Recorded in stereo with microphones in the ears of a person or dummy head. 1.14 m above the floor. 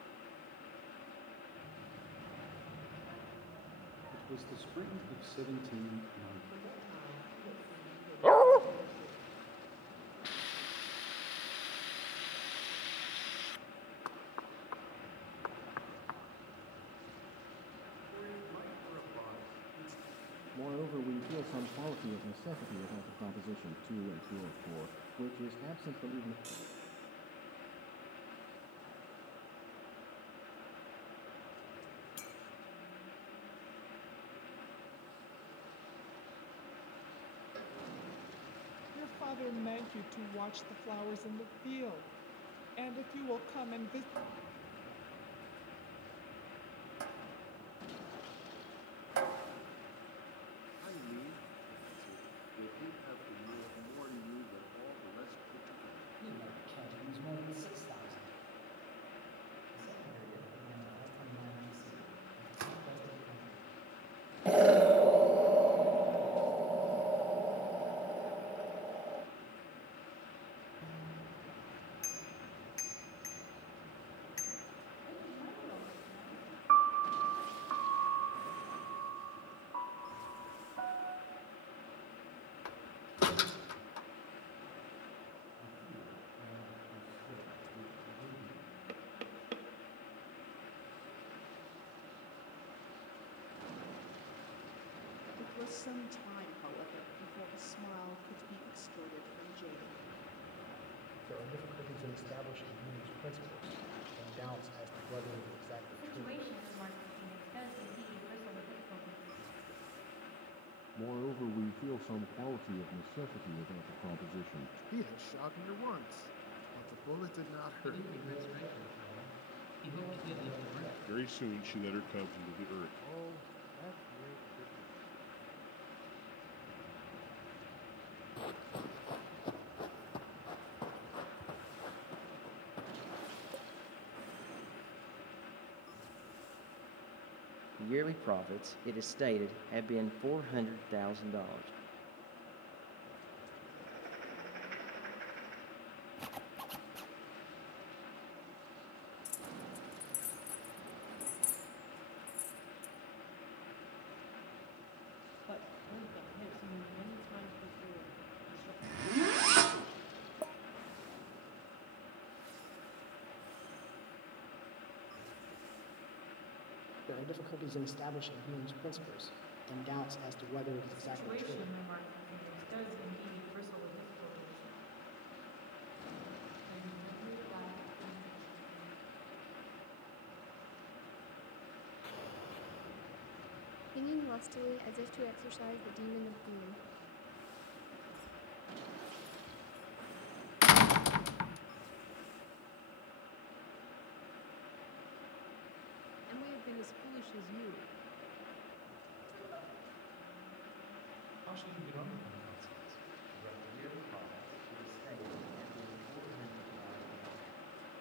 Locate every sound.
1.6 s a child speaking: 35° right (ahead or behind), 5 m; by 5.1 s 5° right (ahead or behind), 5 m
4.1 s a man speaking: 30° right (ahead or behind), 2.5 m
6.5 s a woman speaking: 35° right (ahead or behind), 3.5 m
8.2 s a dog barking: 10° left (ahead or behind), 0.8 m
10.2 s a hiss: 60° left (ahead or behind), 0.7 m
14.1 s knocking: 75° left (ahead or behind), 3 m
18.1 s a man speaking: 60° right (ahead or behind), 6.5 m
20.5 s a man speaking: 15° right (ahead or behind), 1.5 m
26.4 s a chime: 25° right (ahead or behind), 2.5 m
32.2 s a clink: 50° left (ahead or behind), 3.5 m
37.5 s a cowbell: 65° right (ahead or behind), 1.8 m
39.0 s a woman speaking: 30° left (ahead or behind), 1.1 m
44.1 s a cupboard door: 60° right (ahead or behind), 3 m
50.8 s a man speaking: 85° left, 1.9 m
56.2 s a man speaking: 25° right (ahead or behind), 7.5 m
59.7 s a man speaking: 45° right (ahead or behind), 6.5 m
62.5 s a gunshot: 75° right (ahead or behind), 2.5 m
64.5 s an explosion: 10° right (ahead or behind), 1.8 m
70.8 s a bicycle bell: 15° left (ahead or behind), 5.5 m
75.0 s a woman speaking: 30° left (ahead or behind), 7.5 m
76.7 s a piano: 75° right (ahead or behind), 2.5 m
82.7 s a door slam: 80° left, 1.9 m
85.6 s a man speaking: 20° right (ahead or behind), 8.5 m
88.9 s knocking: 40° right (ahead or behind), 1.6 m
95.4 s a woman speaking: 40° left (ahead or behind), 2.5 m
101.3 s a man speaking: centre (ahead or behind), 5 m
105.9 s a woman speaking: 10° right (ahead or behind), 7.5 m
111.0 s a man speaking: 25° left (ahead or behind), 0.9 m
114.9 s a man speaking: 80° left, 1.0 m
117.8 s a man speaking: 40° left (ahead or behind), 10 m
121.1 s a man speaking: 40° left (ahead or behind), 0.6 m
123.0 s a man speaking: 10° left (ahead or behind), 1.2 m
128.4 s running footsteps: 25° left (ahead or behind), 2.5 m
133.5 s a clink: 25° right (ahead or behind), 1.0 m
137.8 s a man speaking: 40° right (ahead or behind), 0.9 m
143.7 s writing: 50° right (ahead or behind), 6.5 m
146.2 s a zipper: centre (ahead or behind), 1.2 m
149.2 s keys jangling: 50° left (ahead or behind), 3 m
155.5 s a woman speaking: 30° left (ahead or behind), 2.5 m
158.8 s a zipper: 60° right (ahead or behind), 1.2 m
160.4 s a clink: 10° right (ahead or behind), 1.0 m
167.1 s a man speaking: 25° left (ahead or behind), 3 m
170.9 s a woman speaking: 85° right, 6.5 m
176.7 s a woman speaking: 65° right (ahead or behind), 6 m
182.0 s an explosion: 35° left (ahead or behind), 5.5 m
183.9 s a woman speaking: 55° left (ahead or behind), 0.9 m
188.1 s a cough: 40° left (ahead or behind), 3.5 m
190.6 s a door slam: 85° left, 0.7 m
196.3 s a woman speaking: 60° left (ahead or behind), 1.4 m
199.3 s a giggle: 10° left (ahead or behind), 6.5 m
201.5 s a man speaking: 35° right (ahead or behind), 5.5 m
203.6 s a man speaking: 10° right (ahead or behind), 7.5 m